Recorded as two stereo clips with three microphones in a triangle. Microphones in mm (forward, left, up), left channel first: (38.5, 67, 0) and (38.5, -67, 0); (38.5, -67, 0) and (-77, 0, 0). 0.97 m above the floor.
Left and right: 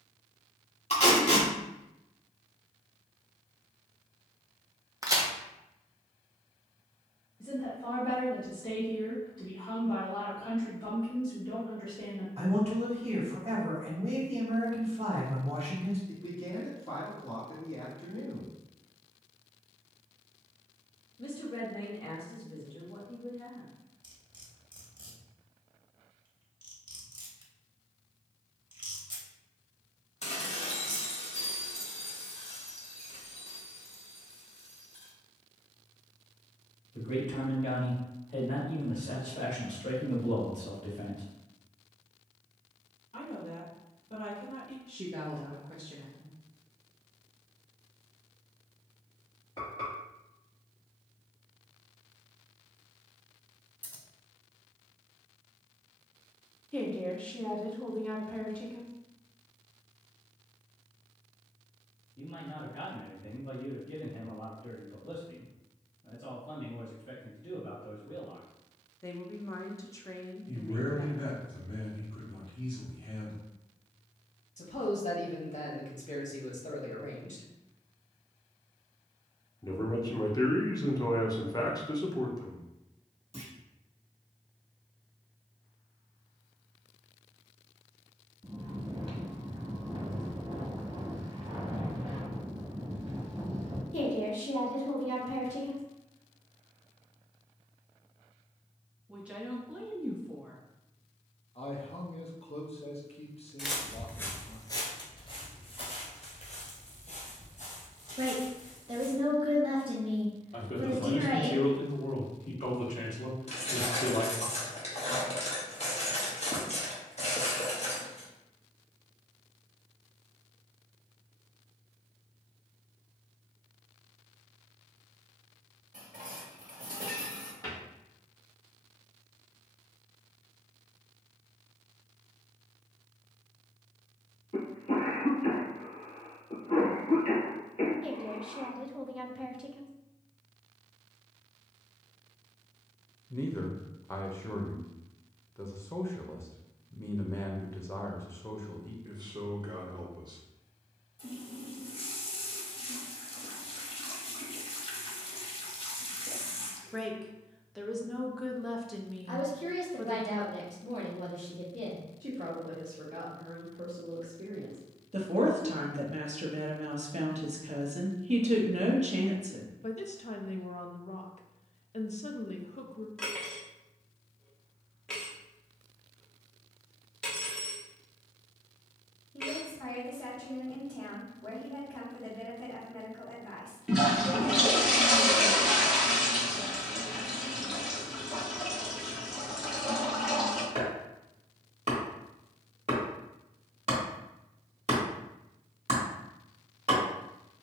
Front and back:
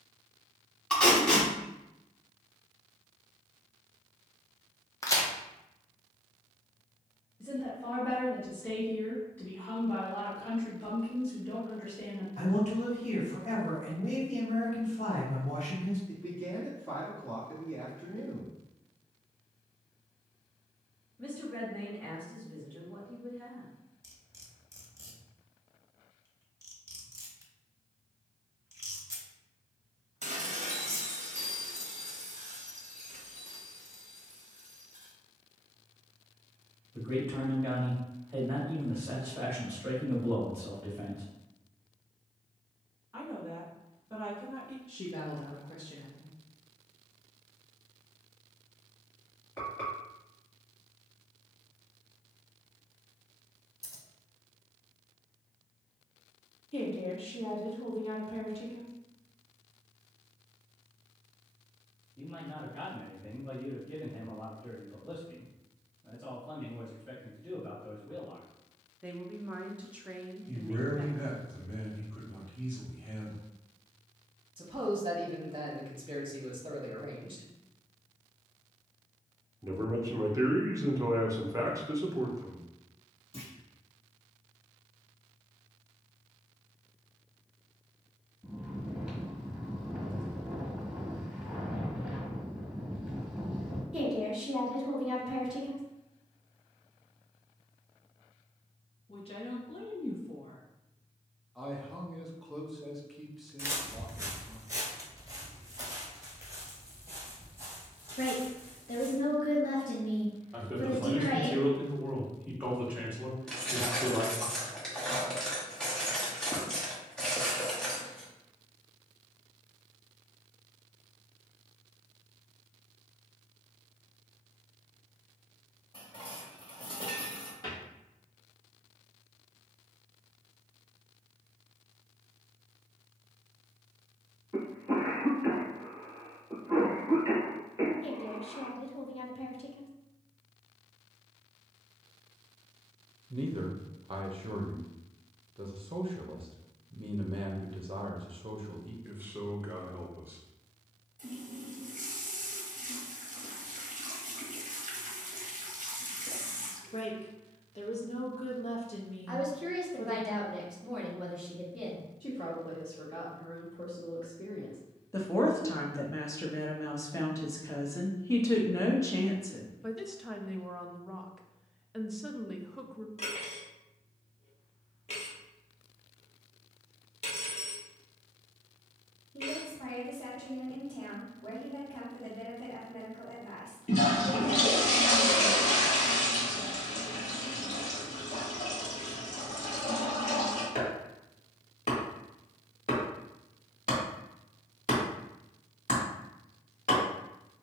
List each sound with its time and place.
0.9 s tape being pulled: 55° left, 1.4 m
5.0 s a crack: 65° right, 0.8 m
7.4 s a woman speaking: 40° left, 1.3 m
12.4 s a man speaking: 55° right, 1.4 m
16.1 s a man speaking: 40° left, 2 m
21.2 s a woman speaking: 45° left, 1.7 m
24.0 s cutlery clinking: 145° right, 0.9 m
30.2 s dishes clattering: 120° left, 0.8 m
36.9 s a man speaking: 80° left, 2 m
43.1 s a woman speaking: 80° left, 1.7 m
44.9 s a woman speaking: 65° right, 0.9 m
49.6 s frying: 40° left, 2 m
53.8 s scissors: 150° left, 0.8 m
56.7 s a woman speaking: 10° left, 1.1 m
62.2 s a man speaking: 45° left, 1.9 m
69.0 s a woman speaking: 85° left, 0.6 m
70.5 s a man speaking: 40° left, 2 m
74.6 s a man speaking: 100° left, 1.3 m
79.6 s a man speaking: 110° left, 0.7 m
83.3 s a clunk: 60° right, 1.7 m
88.4 s snoring: 125° right, 1.5 m
93.9 s a woman speaking: 65° left, 2 m
99.1 s a woman speaking: 10° right, 1.1 m
101.5 s a man speaking: 60° left, 0.8 m
103.6 s footsteps: 175° right, 1.0 m; by 109.1 s 80° left, 3 m
108.2 s a woman speaking: 40° right, 0.8 m
110.5 s a man speaking: 70° left, 1.6 m
113.5 s keys jangling: 55° left, 1.2 m
125.9 s dishes clattering: 80° right, 1.2 m
127.6 s a cupboard door: 30° left, 1.8 m
134.5 s a cough: 90° left, 1.2 m
138.0 s a woman speaking: 10° right, 0.6 m
143.3 s a man speaking: 150° left, 0.7 m
149.1 s a man speaking: 140° right, 0.8 m
151.2 s a running tap: 130° left, 0.7 m
156.9 s a woman speaking: straight ahead, 0.8 m
159.3 s a woman speaking: 65° left, 1.4 m
162.2 s a woman speaking: 75° right, 1.1 m
165.1 s a woman speaking: 95° right, 0.8 m
169.8 s a woman speaking: 60° left, 0.5 m
173.2 s cutlery clinking: 5° left, 1.0 m
179.3 s a woman speaking: 30° left, 1.8 m
183.9 s a toilet flushing: 5° right, 1.4 m
190.8 s chopping: 55° right, 1.6 m